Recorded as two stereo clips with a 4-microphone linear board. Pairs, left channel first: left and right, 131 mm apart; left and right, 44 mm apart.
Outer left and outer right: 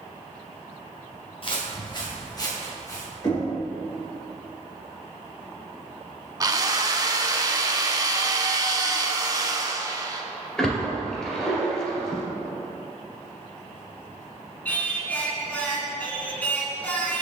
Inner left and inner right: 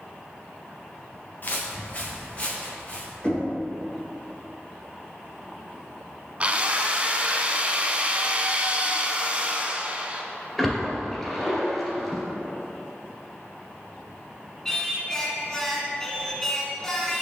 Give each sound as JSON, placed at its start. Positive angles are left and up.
{"t": 1.4, "sound": "footsteps", "side_deg": 45, "distance_m": 1.7}
{"t": 3.2, "sound": "knocking", "side_deg": 25, "distance_m": 2.0}
{"t": 6.4, "sound": "a drill", "side_deg": -30, "distance_m": 0.5}
{"t": 10.6, "sound": "a splash", "side_deg": 5, "distance_m": 1.8}
{"t": 14.7, "sound": "singing", "side_deg": 10, "distance_m": 0.9}